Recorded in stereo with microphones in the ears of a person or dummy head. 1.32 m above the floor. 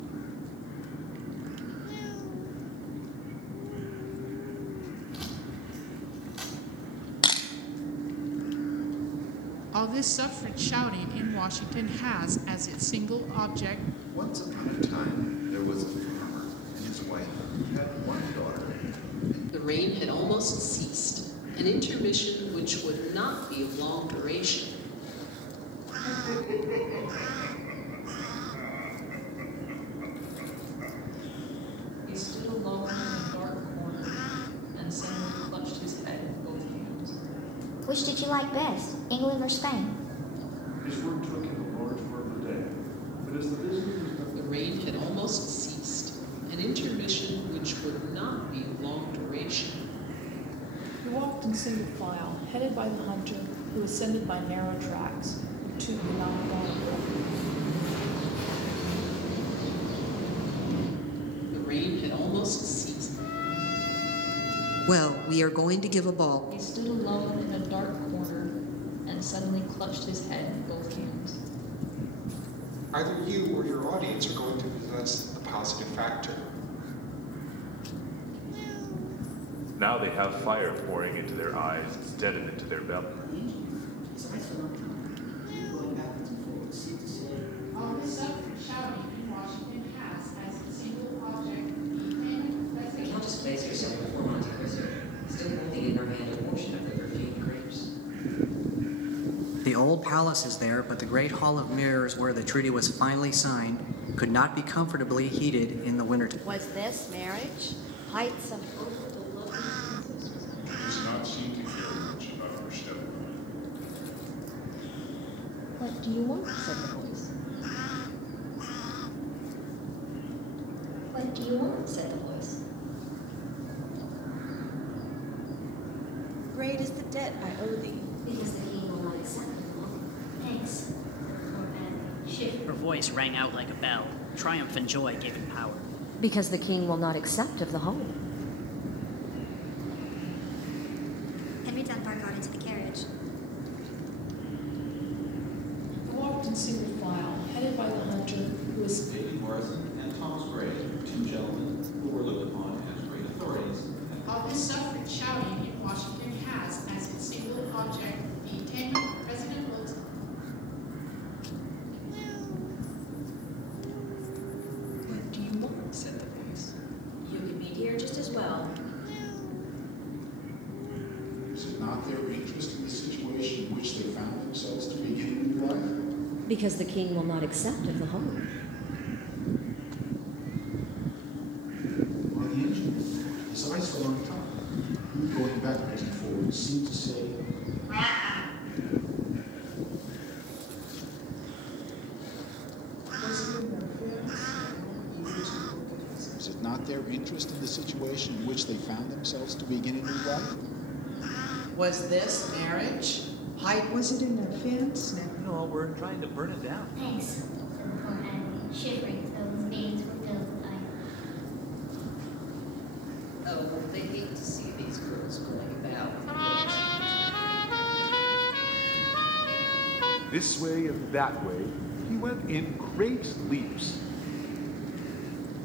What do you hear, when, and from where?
5.1 s keys jangling: 5° left (ahead or behind), 2.5 m
7.2 s a camera shutter: 30° left (ahead or behind), 0.7 m
9.7 s a woman speaking: 65° right (ahead or behind), 0.6 m
14.1 s a man speaking: 75° left (ahead or behind), 3 m
19.5 s a woman speaking: 75° left (ahead or behind), 3 m
26.0 s laughter: 10° right (ahead or behind), 6 m
32.1 s a woman speaking: 55° right (ahead or behind), 6.5 m
37.9 s a woman speaking: 25° left (ahead or behind), 1.3 m
40.8 s a man speaking: centre (ahead or behind), 3 m
44.4 s a woman speaking: 50° right (ahead or behind), 3 m
51.0 s a woman speaking: 35° right (ahead or behind), 1.6 m
56.0 s footsteps: centre (ahead or behind), 7.5 m; by 60.9 s 40° left (ahead or behind), 6 m
61.5 s a woman speaking: 60° left (ahead or behind), 3.5 m
63.2 s a trumpet: 75° left (ahead or behind), 1.3 m
64.9 s a woman speaking: 70° left (ahead or behind), 0.7 m
66.5 s a woman speaking: 50° left (ahead or behind), 1.7 m
72.9 s a man speaking: 90° right, 4 m
79.8 s a man speaking: 20° right (ahead or behind), 1.3 m
83.1 s a man speaking: 35° right (ahead or behind), 9 m
87.7 s a woman speaking: 30° right (ahead or behind), 4 m
93.0 s a man speaking: 60° left (ahead or behind), 5.5 m
99.7 s a man speaking: 75° left (ahead or behind), 0.6 m
106.4 s a woman speaking: centre (ahead or behind), 1.1 m
108.8 s a woman speaking: 20° left (ahead or behind), 5.5 m
110.7 s a man speaking: 80° left, 6.5 m
115.8 s a woman speaking: 20° left (ahead or behind), 0.9 m
121.1 s a woman speaking: 85° right, 3.5 m
126.5 s a woman speaking: 25° right (ahead or behind), 1.5 m
128.2 s a woman speaking: 85° left, 4.5 m
130.4 s a woman speaking: 65° left (ahead or behind), 2.5 m
132.7 s a man speaking: 70° left (ahead or behind), 0.7 m
136.2 s a woman speaking: 30° left (ahead or behind), 0.6 m
141.7 s a woman speaking: 60° left (ahead or behind), 1.4 m
146.1 s a woman speaking: 55° left (ahead or behind), 3 m
149.1 s a man speaking: 25° right (ahead or behind), 7.5 m
154.2 s a woman speaking: 75° left (ahead or behind), 6.5 m
158.9 s a piano: 55° right (ahead or behind), 1.3 m
165.1 s a woman speaking: 75° left (ahead or behind), 2.5 m
167.2 s a woman speaking: 85° left, 4 m
171.5 s a man speaking: 30° left (ahead or behind), 7.5 m
176.5 s a woman speaking: 30° right (ahead or behind), 0.7 m
182.3 s a man speaking: 15° left (ahead or behind), 8.5 m
187.9 s a cat meowing: 5° left (ahead or behind), 7.5 m
193.2 s a woman speaking: 15° right (ahead or behind), 3.5 m
196.4 s a man speaking: 20° left (ahead or behind), 0.9 m
201.7 s a woman speaking: 85° right, 3 m
203.9 s a woman speaking: 35° left (ahead or behind), 1.6 m
205.4 s a man speaking: 5° right (ahead or behind), 1.1 m
206.9 s a woman speaking: 45° right (ahead or behind), 7.5 m
213.4 s a woman speaking: 70° left (ahead or behind), 3.5 m
216.3 s a trumpet: 20° left (ahead or behind), 0.9 m
220.3 s a man speaking: 15° left (ahead or behind), 0.5 m